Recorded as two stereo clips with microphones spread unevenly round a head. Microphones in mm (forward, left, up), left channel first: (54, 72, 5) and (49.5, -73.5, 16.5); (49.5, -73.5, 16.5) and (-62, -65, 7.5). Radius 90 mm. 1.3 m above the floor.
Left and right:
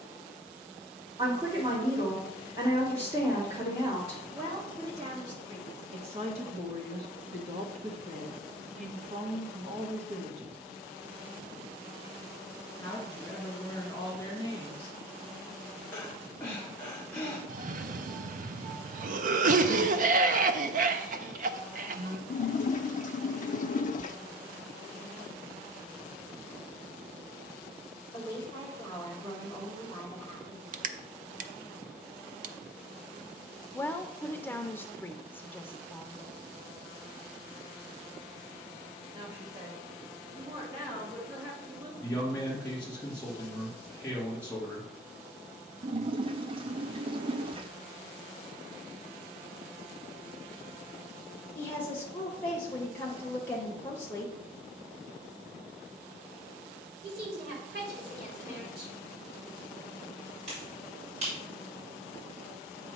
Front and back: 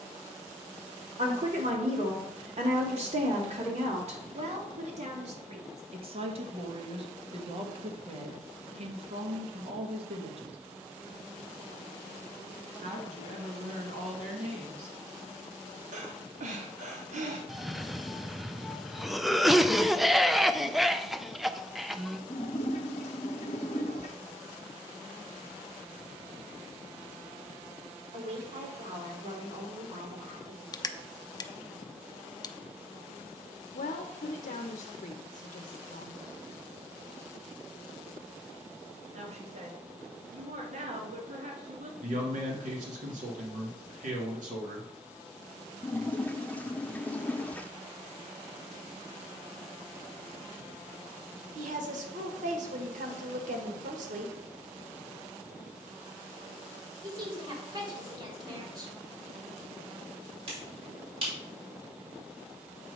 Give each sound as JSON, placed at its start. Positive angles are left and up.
{"t": 1.2, "sound": "a woman speaking", "azimuth_deg": -160, "distance_m": 2.5}
{"t": 4.3, "sound": "a woman speaking", "azimuth_deg": -160, "distance_m": 1.8}
{"t": 5.9, "sound": "a woman speaking", "azimuth_deg": -150, "distance_m": 1.4}
{"t": 12.8, "sound": "a woman speaking", "azimuth_deg": 170, "distance_m": 2.5}
{"t": 15.9, "sound": "breathing", "azimuth_deg": 170, "distance_m": 1.1}
{"t": 17.5, "sound": "a cough", "azimuth_deg": -100, "distance_m": 0.6}
{"t": 22.3, "sound": "a splash", "azimuth_deg": 50, "distance_m": 0.5}
{"t": 28.1, "sound": "a woman speaking", "azimuth_deg": -160, "distance_m": 3.5}
{"t": 30.7, "sound": "crushing", "azimuth_deg": -60, "distance_m": 0.6}
{"t": 33.7, "sound": "a woman speaking", "azimuth_deg": 10, "distance_m": 0.6}
{"t": 39.1, "sound": "a woman speaking", "azimuth_deg": -165, "distance_m": 1.8}
{"t": 42.0, "sound": "a man speaking", "azimuth_deg": 170, "distance_m": 2.0}
{"t": 45.8, "sound": "a splash", "azimuth_deg": -75, "distance_m": 0.5}
{"t": 51.5, "sound": "a woman speaking", "azimuth_deg": 170, "distance_m": 1.3}
{"t": 57.0, "sound": "a woman speaking", "azimuth_deg": -135, "distance_m": 3.0}
{"t": 60.5, "sound": "a finger snap", "azimuth_deg": -150, "distance_m": 3.5}